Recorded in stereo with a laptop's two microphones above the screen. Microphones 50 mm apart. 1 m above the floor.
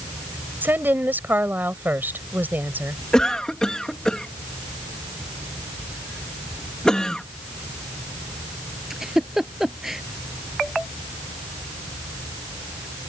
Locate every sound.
0.6 s a woman speaking: 40° right (ahead or behind)
3.1 s a cough: 15° left (ahead or behind)
8.9 s a giggle: 10° right (ahead or behind)